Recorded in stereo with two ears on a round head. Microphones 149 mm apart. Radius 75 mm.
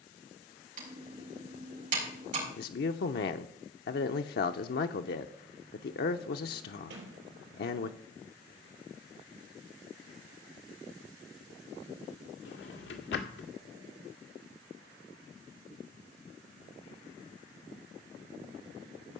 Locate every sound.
0.8 s typing on a keyboard: 45° right (ahead or behind), 4.5 m
2.6 s a man speaking: 60° left (ahead or behind), 0.6 m
6.9 s a sliding door: 75° right (ahead or behind), 4 m
12.4 s a drawer: 70° left (ahead or behind), 1.7 m